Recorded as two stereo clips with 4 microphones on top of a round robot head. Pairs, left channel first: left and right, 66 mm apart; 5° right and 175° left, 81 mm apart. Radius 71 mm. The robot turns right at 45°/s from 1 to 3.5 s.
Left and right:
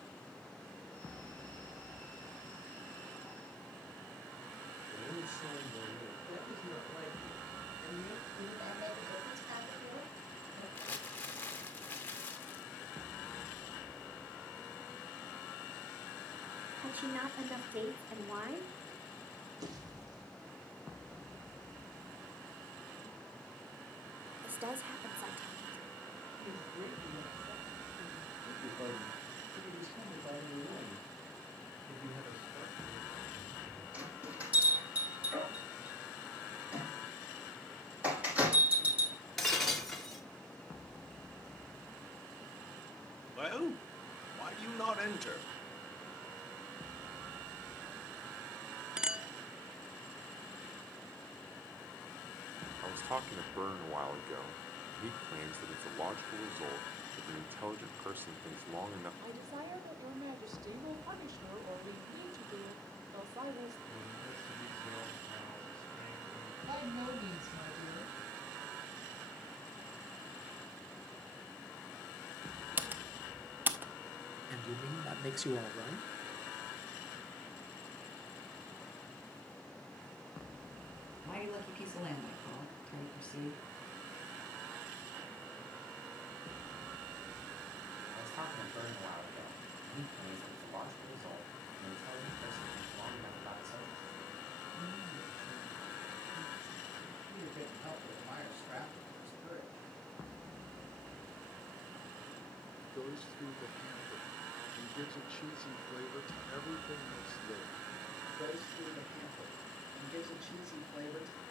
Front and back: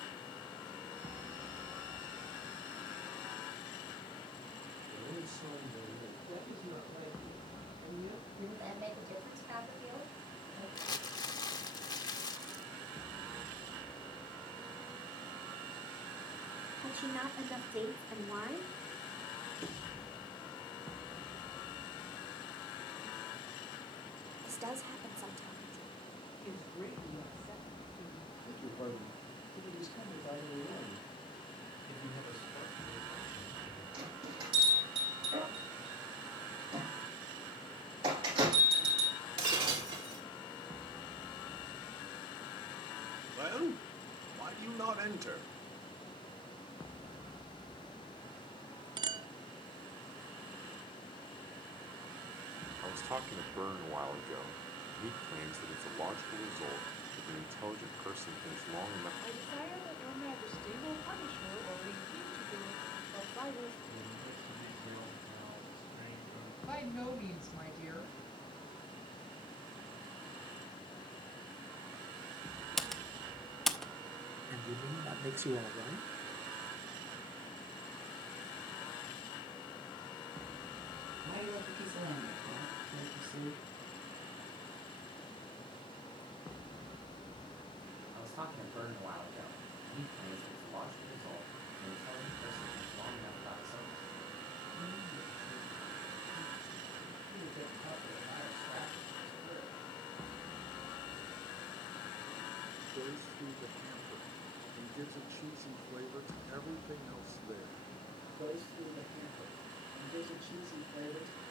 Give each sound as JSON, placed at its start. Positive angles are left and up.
{"t": 4.9, "sound": "a man speaking", "azimuth_deg": -160, "distance_m": 7.0}
{"t": 6.2, "sound": "a woman speaking", "azimuth_deg": 180, "distance_m": 8.5}
{"t": 8.4, "sound": "a woman speaking", "azimuth_deg": -130, "distance_m": 6.0}
{"t": 10.8, "sound": "crumpling", "azimuth_deg": 25, "distance_m": 1.3}
{"t": 16.8, "sound": "a woman speaking", "azimuth_deg": -130, "distance_m": 1.5}
{"t": 19.6, "sound": "a pop", "azimuth_deg": -115, "distance_m": 4.0}
{"t": 24.4, "sound": "a woman speaking", "azimuth_deg": -145, "distance_m": 1.5}
{"t": 26.4, "sound": "a woman speaking", "azimuth_deg": -65, "distance_m": 1.9}
{"t": 28.4, "sound": "a man speaking", "azimuth_deg": -40, "distance_m": 3.5}
{"t": 31.9, "sound": "a man speaking", "azimuth_deg": -15, "distance_m": 4.5}
{"t": 33.9, "sound": "a bell", "azimuth_deg": -160, "distance_m": 10.0}
{"t": 39.4, "sound": "breaking glass", "azimuth_deg": 175, "distance_m": 3.0}
{"t": 43.4, "sound": "a man speaking", "azimuth_deg": 175, "distance_m": 1.5}
{"t": 49.0, "sound": "a clink", "azimuth_deg": -165, "distance_m": 0.6}
{"t": 52.8, "sound": "a man speaking", "azimuth_deg": -135, "distance_m": 1.0}
{"t": 59.2, "sound": "a woman speaking", "azimuth_deg": -80, "distance_m": 1.9}
{"t": 63.9, "sound": "a man speaking", "azimuth_deg": 165, "distance_m": 8.0}
{"t": 66.7, "sound": "a woman speaking", "azimuth_deg": -85, "distance_m": 6.0}
{"t": 72.8, "sound": "typing on a keyboard", "azimuth_deg": -85, "distance_m": 1.4}
{"t": 74.5, "sound": "a man speaking", "azimuth_deg": -175, "distance_m": 1.0}
{"t": 81.2, "sound": "a woman speaking", "azimuth_deg": 165, "distance_m": 7.0}
{"t": 88.1, "sound": "a man speaking", "azimuth_deg": -135, "distance_m": 3.0}
{"t": 94.8, "sound": "a man speaking", "azimuth_deg": -155, "distance_m": 8.0}
{"t": 97.3, "sound": "a man speaking", "azimuth_deg": -150, "distance_m": 7.0}
{"t": 102.8, "sound": "a man speaking", "azimuth_deg": 155, "distance_m": 0.8}
{"t": 108.3, "sound": "a man speaking", "azimuth_deg": -170, "distance_m": 4.5}